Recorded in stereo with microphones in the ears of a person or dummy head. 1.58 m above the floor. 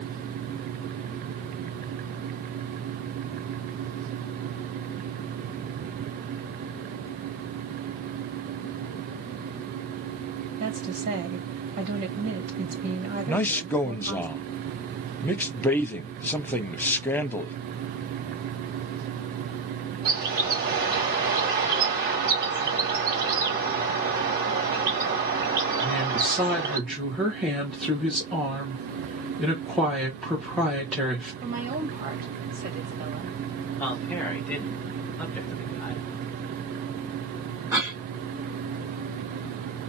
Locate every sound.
10.6 s a woman speaking: 45° right (ahead or behind), 2 m
13.3 s a man speaking: 10° left (ahead or behind), 0.7 m
20.1 s a bird: 40° right (ahead or behind), 2 m
25.8 s a woman speaking: centre (ahead or behind), 2.5 m
31.4 s a woman speaking: 45° right (ahead or behind), 2 m
33.8 s a man speaking: 5° left (ahead or behind), 2 m
37.7 s a cough: 15° right (ahead or behind), 1.9 m